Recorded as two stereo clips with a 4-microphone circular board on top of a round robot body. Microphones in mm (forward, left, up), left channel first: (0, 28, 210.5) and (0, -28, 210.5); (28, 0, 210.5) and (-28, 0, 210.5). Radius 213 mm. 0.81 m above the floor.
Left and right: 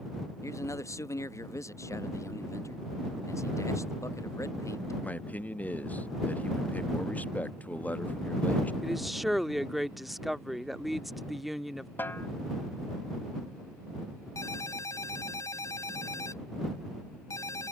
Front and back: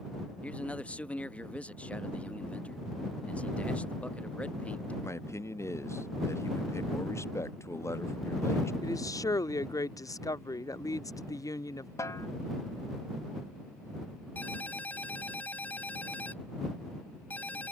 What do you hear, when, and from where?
0.4 s a man speaking: 65° left
5.0 s a man speaking: 30° left
8.8 s a woman speaking: 5° right
12.0 s a snare drum: 35° left
14.3 s a ringtone: 60° left